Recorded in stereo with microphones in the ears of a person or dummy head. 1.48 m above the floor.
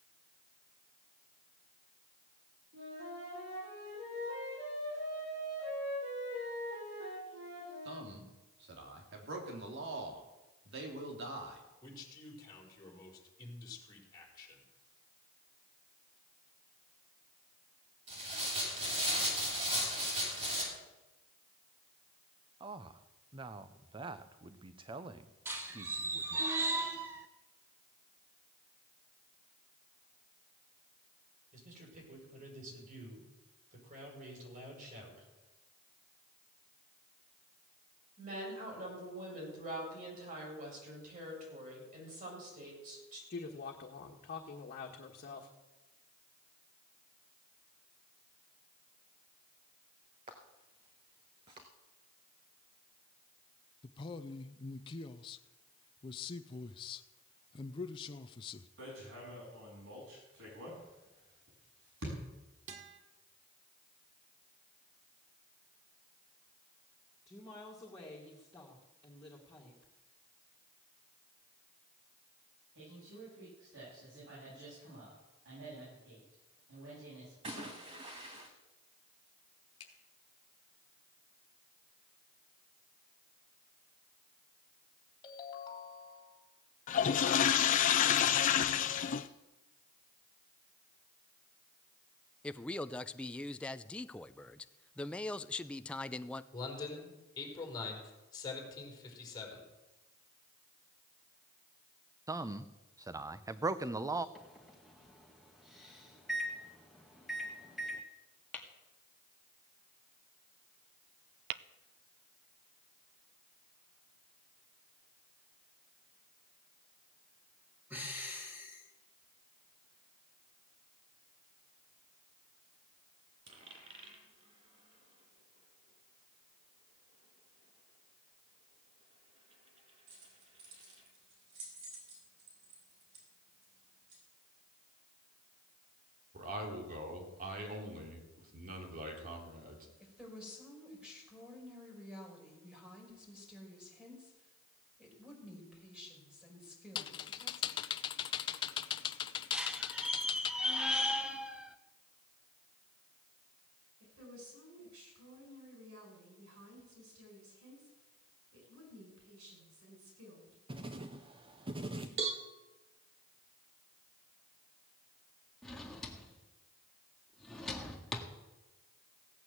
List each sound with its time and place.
2.7 s a flute: 70° right (ahead or behind), 10 m
7.8 s a man speaking: 70° right (ahead or behind), 3 m
11.8 s a man speaking: 20° left (ahead or behind), 5 m
18.1 s tearing paper: 40° right (ahead or behind), 8.5 m
22.6 s a man speaking: 25° right (ahead or behind), 0.8 m
25.4 s a squeak: 10° right (ahead or behind), 0.6 m
31.5 s a man speaking: 45° right (ahead or behind), 6.5 m
38.2 s a woman speaking: 50° right (ahead or behind), 8 m
43.3 s a woman speaking: 50° left (ahead or behind), 1.5 m
50.3 s footsteps: 40° right (ahead or behind), 2 m; by 51.7 s 25° right (ahead or behind), 1.6 m
53.8 s a man speaking: 30° left (ahead or behind), 0.7 m
58.8 s hammering: 85° right, 6.5 m
62.7 s a guitar: 50° right (ahead or behind), 1.8 m
67.3 s a woman speaking: 15° left (ahead or behind), 2 m
72.8 s a man speaking: 80° right, 9 m
77.4 s a splash: 35° right (ahead or behind), 2.5 m
79.8 s a finger snap: 30° left (ahead or behind), 4.5 m
85.2 s a ringtone: 25° left (ahead or behind), 3 m
86.9 s a toilet flushing: 50° left (ahead or behind), 0.6 m
92.4 s a man speaking: 5° left (ahead or behind), 0.6 m
96.5 s a man speaking: 20° left (ahead or behind), 4.5 m
102.3 s a man speaking: 15° right (ahead or behind), 0.7 m
104.3 s a microwave: centre (ahead or behind), 1.7 m
108.5 s tapping: 10° left (ahead or behind), 2 m
111.5 s tapping: 65° right (ahead or behind), 0.5 m
117.9 s breathing: 10° right (ahead or behind), 2.5 m
123.5 s a dropped coin: 35° right (ahead or behind), 3.5 m
130.1 s keys jangling: 85° right, 5.5 m
136.3 s a man speaking: 50° right (ahead or behind), 3.5 m
140.0 s a woman speaking: 5° right (ahead or behind), 5.5 m
146.9 s typing on a keyboard: 25° left (ahead or behind), 0.7 m
149.5 s a squeak: centre (ahead or behind), 0.7 m
154.0 s a woman speaking: 80° right, 6.5 m
160.7 s writing: 25° right (ahead or behind), 0.9 m
162.2 s a cowbell: 40° right (ahead or behind), 1.5 m
165.6 s a drawer: centre (ahead or behind), 1.8 m